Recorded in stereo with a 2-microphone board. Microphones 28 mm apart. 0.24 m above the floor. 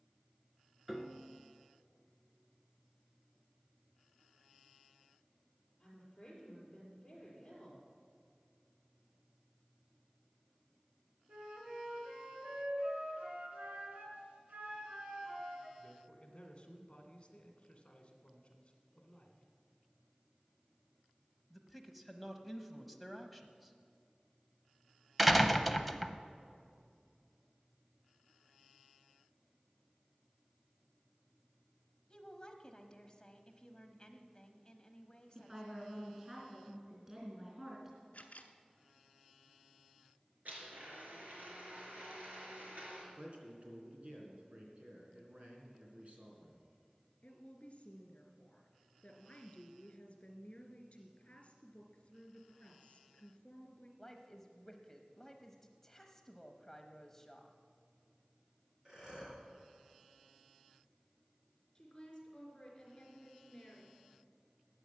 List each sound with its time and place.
0.9 s a piano: 10° right (ahead or behind), 1.3 m
5.8 s a woman speaking: 15° left (ahead or behind), 6 m
11.3 s a flute: 65° right (ahead or behind), 3 m
15.8 s a man speaking: 35° left (ahead or behind), 2 m
21.5 s a man speaking: 5° right (ahead or behind), 1.2 m
25.2 s a door slam: centre (ahead or behind), 0.7 m
32.1 s a woman speaking: 25° left (ahead or behind), 1.2 m
35.4 s a woman speaking: 15° right (ahead or behind), 3.5 m
38.1 s a camera shutter: 60° left (ahead or behind), 1.0 m
40.5 s a blender: 70° right (ahead or behind), 4 m
43.1 s a man speaking: 55° right (ahead or behind), 3.5 m
47.2 s a woman speaking: 45° left (ahead or behind), 3 m
54.0 s a woman speaking: 15° left (ahead or behind), 1.0 m
58.9 s breathing: 25° right (ahead or behind), 4.5 m
61.8 s a woman speaking: 20° left (ahead or behind), 4 m